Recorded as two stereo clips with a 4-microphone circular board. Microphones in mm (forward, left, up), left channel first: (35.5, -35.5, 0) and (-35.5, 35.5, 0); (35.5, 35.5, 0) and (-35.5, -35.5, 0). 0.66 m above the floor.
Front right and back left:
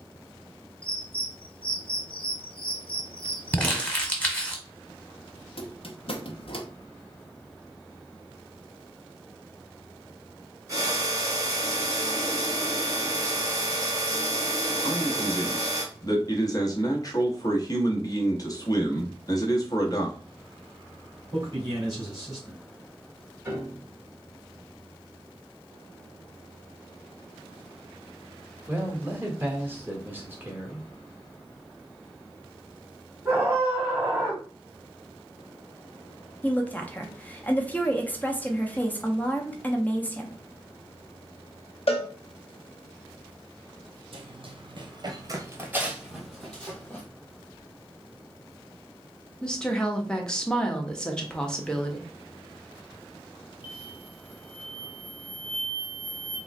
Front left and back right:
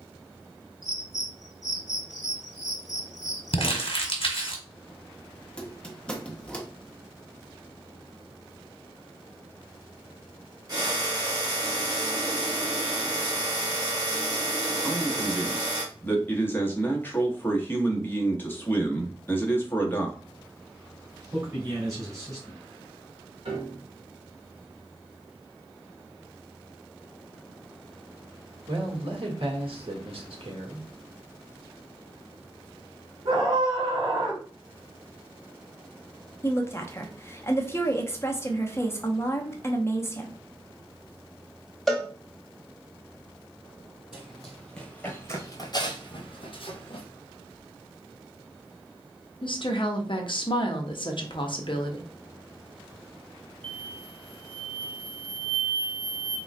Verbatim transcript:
That it is as natural for a human being to swim as it is for a dog. Hook began as his assistant. Well, let it pass, said Missus Carey. He looked at her, and the fury expressed in her face alarmed and amazed him. Mister Halifax smiled at such a possibility.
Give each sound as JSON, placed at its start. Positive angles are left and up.
{"t": 0.8, "sound": "a bird", "azimuth_deg": -10, "distance_m": 0.9}
{"t": 3.5, "sound": "crumpling", "azimuth_deg": 30, "distance_m": 1.4}
{"t": 5.6, "sound": "a squeak", "azimuth_deg": -35, "distance_m": 0.8}
{"t": 10.7, "sound": "a drill", "azimuth_deg": -175, "distance_m": 1.6}
{"t": 14.8, "sound": "a man speaking", "azimuth_deg": -15, "distance_m": 1.0}
{"t": 21.3, "sound": "a man speaking", "azimuth_deg": 175, "distance_m": 2.5}
{"t": 23.4, "sound": "a piano", "azimuth_deg": -160, "distance_m": 1.7}
{"t": 28.7, "sound": "a man speaking", "azimuth_deg": -155, "distance_m": 1.5}
{"t": 33.2, "sound": "a scream", "azimuth_deg": -145, "distance_m": 1.8}
{"t": 36.4, "sound": "a woman speaking", "azimuth_deg": 10, "distance_m": 0.7}
{"t": 41.9, "sound": "a cowbell", "azimuth_deg": -40, "distance_m": 0.9}
{"t": 44.1, "sound": "running footsteps", "azimuth_deg": 140, "distance_m": 1.2}
{"t": 49.4, "sound": "a woman speaking", "azimuth_deg": 35, "distance_m": 0.9}
{"t": 53.6, "sound": "an explosion", "azimuth_deg": -160, "distance_m": 0.8}